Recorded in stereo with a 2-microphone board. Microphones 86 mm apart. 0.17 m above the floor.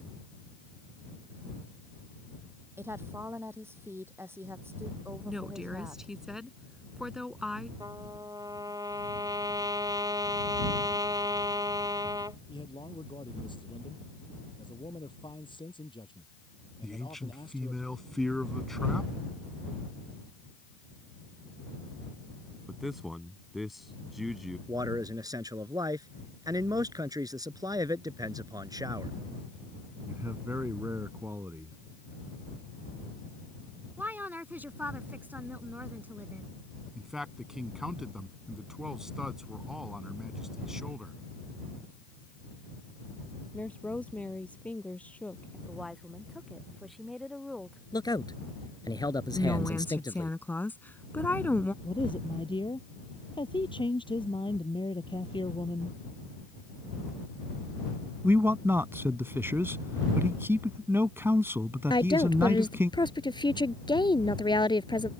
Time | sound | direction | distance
2.8 | a woman speaking | 30° right (ahead or behind) | ?
5.2 | a woman speaking | 10° right (ahead or behind) | ?
7.8 | a trumpet | 50° right (ahead or behind) | ?
12.5 | a man speaking | 70° left (ahead or behind) | ?
16.8 | a man speaking | 5° left (ahead or behind) | ?
22.7 | a man speaking | 5° right (ahead or behind) | ?
24.7 | a man speaking | 50° right (ahead or behind) | ?
30.1 | a man speaking | 35° right (ahead or behind) | ?
34.0 | a woman speaking | 25° right (ahead or behind) | ?
37.0 | a man speaking | 5° right (ahead or behind) | ?
43.5 | a woman speaking | 20° left (ahead or behind) | ?
45.7 | a woman speaking | centre (ahead or behind) | ?
47.9 | a man speaking | 55° left (ahead or behind) | ?
49.3 | a woman speaking | 20° left (ahead or behind) | ?
51.8 | a woman speaking | 70° left (ahead or behind) | ?
58.2 | a man speaking | 30° right (ahead or behind) | ?
61.9 | a woman speaking | 65° left (ahead or behind) | ?